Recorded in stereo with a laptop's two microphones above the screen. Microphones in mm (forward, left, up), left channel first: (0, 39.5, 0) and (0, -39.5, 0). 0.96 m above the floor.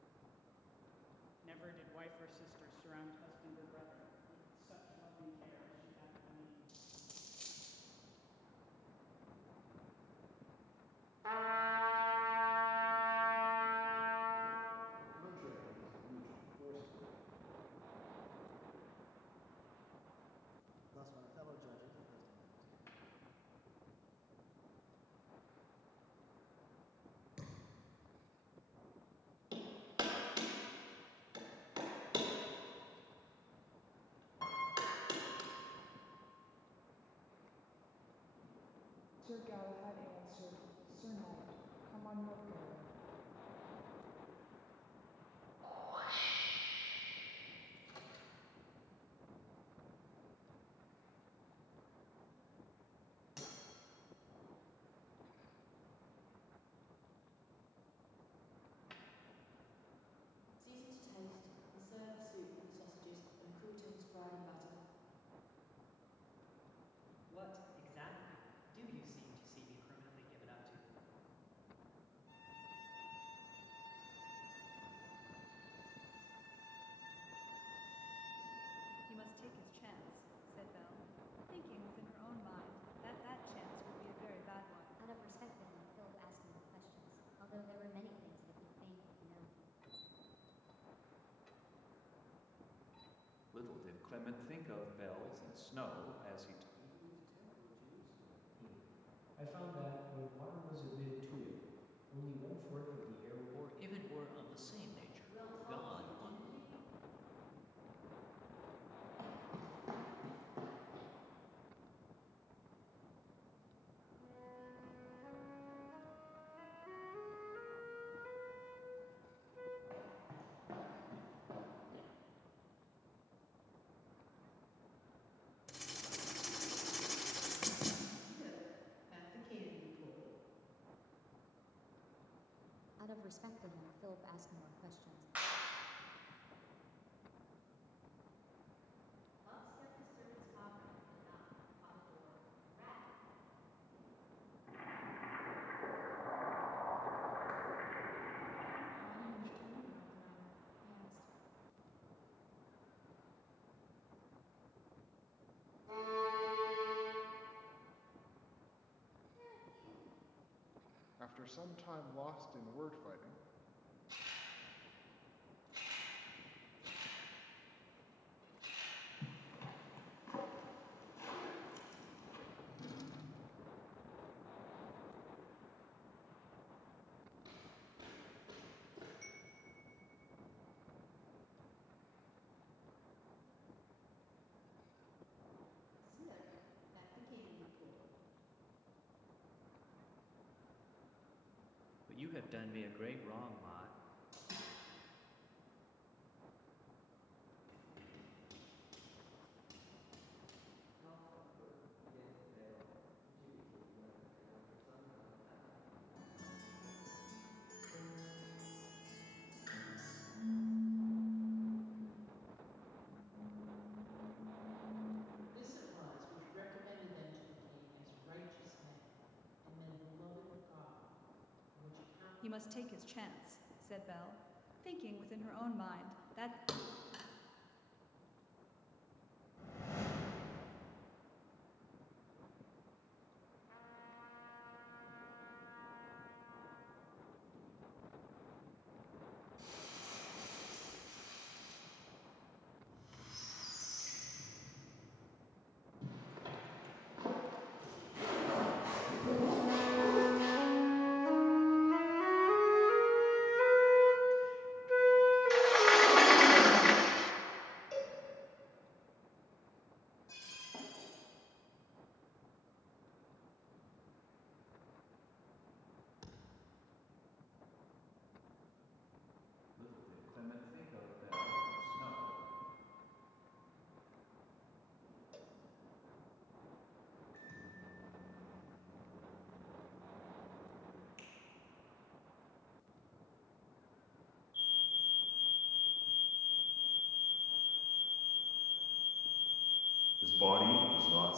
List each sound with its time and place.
1.4 s a man speaking: 10° right (ahead or behind), 0.8 m; by 6.6 s 5° left (ahead or behind), 3 m
6.7 s a dropped coin: 10° left (ahead or behind), 2.5 m
11.2 s a trumpet: 60° right (ahead or behind), 1.3 m
15.0 s a man speaking: 60° right (ahead or behind), 1.5 m
20.9 s a man speaking: 50° right (ahead or behind), 1.1 m
22.9 s a cupboard door: 40° left (ahead or behind), 1.6 m
27.4 s a thud: 10° right (ahead or behind), 4 m
29.5 s hammering: 85° right, 1.5 m
34.4 s a piano: 60° left (ahead or behind), 2.0 m
39.2 s a woman speaking: 15° left (ahead or behind), 1.1 m
45.6 s a whoosh: 80° right, 2 m
47.7 s a microwave: 70° left (ahead or behind), 1.7 m
53.4 s breaking glass: 5° right (ahead or behind), 5 m
58.9 s a cupboard door: 10° left (ahead or behind), 1.6 m
60.6 s a woman speaking: 75° left (ahead or behind), 2.5 m
67.3 s a man speaking: 10° left (ahead or behind), 2.5 m
72.3 s a violin: 60° left (ahead or behind), 1.9 m
79.1 s a woman speaking: 20° left (ahead or behind), 0.8 m
85.0 s a woman speaking: 30° right (ahead or behind), 1.3 m
89.8 s a squeak: centre (ahead or behind), 1.1 m
93.5 s a man speaking: centre (ahead or behind), 0.8 m
96.8 s a man speaking: 80° right, 1.9 m
98.6 s a man speaking: 5° right (ahead or behind), 5 m
103.5 s a man speaking: 5° left (ahead or behind), 1.5 m
105.3 s a woman speaking: 40° left (ahead or behind), 4 m
109.2 s footsteps: 40° right (ahead or behind), 1.2 m; by 111.1 s 50° right (ahead or behind), 3.5 m
114.2 s a flute: 15° right (ahead or behind), 0.5 m
119.9 s footsteps: 25° right (ahead or behind), 2.5 m; by 122.1 s 60° right (ahead or behind), 4 m
125.7 s writing: centre (ahead or behind), 0.9 m
128.1 s a woman speaking: 5° right (ahead or behind), 5 m
133.0 s a woman speaking: 55° right (ahead or behind), 0.6 m
135.3 s a clap: 20° right (ahead or behind), 4.5 m
139.4 s a woman speaking: 30° right (ahead or behind), 4 m
144.7 s boiling: 15° left (ahead or behind), 2.5 m
149.0 s a woman speaking: 75° left (ahead or behind), 1.5 m
155.9 s a violin: 65° right (ahead or behind), 3 m
159.3 s a child speaking: 15° left (ahead or behind), 2 m
161.2 s a man speaking: 10° left (ahead or behind), 1.0 m
164.1 s a camera shutter: 80° right, 2.5 m
169.2 s a zipper: 45° left (ahead or behind), 1.6 m
172.7 s a drawer: 55° left (ahead or behind), 0.5 m
177.4 s footsteps: 70° right (ahead or behind), 4 m; by 179.1 s 75° right (ahead or behind), 3.5 m
179.2 s a chime: 5° left (ahead or behind), 1.1 m
186.0 s a woman speaking: 65° right (ahead or behind), 2 m
192.1 s a man speaking: 5° right (ahead or behind), 1.0 m
194.3 s a door slam: 45° right (ahead or behind), 4 m
197.7 s writing: 60° right (ahead or behind), 2.5 m
200.8 s a man speaking: 30° right (ahead or behind), 3.5 m
206.2 s a guitar: 80° left, 2.5 m
210.3 s a pop: 35° right (ahead or behind), 1.8 m
215.5 s a woman speaking: 75° right (ahead or behind), 3 m
222.4 s a woman speaking: 5° left (ahead or behind), 0.5 m
226.7 s a thud: 10° right (ahead or behind), 1.0 m
229.6 s a whoosh: 40° left (ahead or behind), 0.9 m
233.7 s a trumpet: 55° left (ahead or behind), 0.8 m
239.6 s crumpling: 60° right (ahead or behind), 4 m
242.8 s a squeak: 5° right (ahead or behind), 3.5 m
246.0 s a zipper: 75° right (ahead or behind), 1.4 m
247.8 s a zipper: 25° right (ahead or behind), 5 m
249.5 s a flute: 10° right (ahead or behind), 1.3 m
255.5 s a sliding door: 5° left (ahead or behind), 0.8 m
257.9 s a cowbell: 5° left (ahead or behind), 3 m
260.3 s breaking glass: 45° left (ahead or behind), 4 m
266.2 s a thud: 55° right (ahead or behind), 0.9 m
269.8 s a man speaking: 55° right (ahead or behind), 1.5 m
271.3 s a piano: 15° right (ahead or behind), 4.5 m
275.3 s a cowbell: 20° right (ahead or behind), 0.7 m
277.3 s a microwave: 35° left (ahead or behind), 2.5 m
281.2 s a finger snap: 40° right (ahead or behind), 2 m
284.5 s a fire alarm: 30° right (ahead or behind), 1.5 m
290.2 s a man speaking: 40° right (ahead or behind), 1.9 m